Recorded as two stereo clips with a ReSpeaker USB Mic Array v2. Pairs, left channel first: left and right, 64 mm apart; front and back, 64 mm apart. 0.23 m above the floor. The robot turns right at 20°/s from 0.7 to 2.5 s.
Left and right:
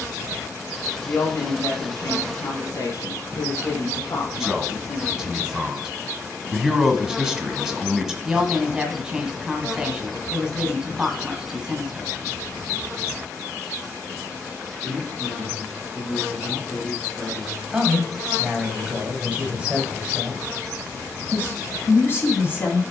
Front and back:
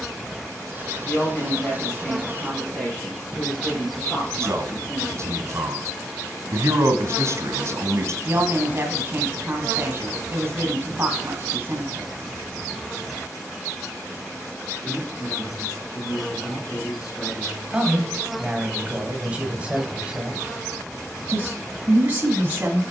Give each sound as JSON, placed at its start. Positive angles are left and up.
{"t": 1.1, "sound": "a woman speaking", "azimuth_deg": 65, "distance_m": 1.9}
{"t": 4.4, "sound": "a man speaking", "azimuth_deg": -175, "distance_m": 1.6}
{"t": 8.2, "sound": "a woman speaking", "azimuth_deg": -160, "distance_m": 1.6}
{"t": 14.8, "sound": "a man speaking", "azimuth_deg": 25, "distance_m": 3.5}
{"t": 17.7, "sound": "a man speaking", "azimuth_deg": -135, "distance_m": 1.5}
{"t": 21.3, "sound": "a woman speaking", "azimuth_deg": 125, "distance_m": 2.0}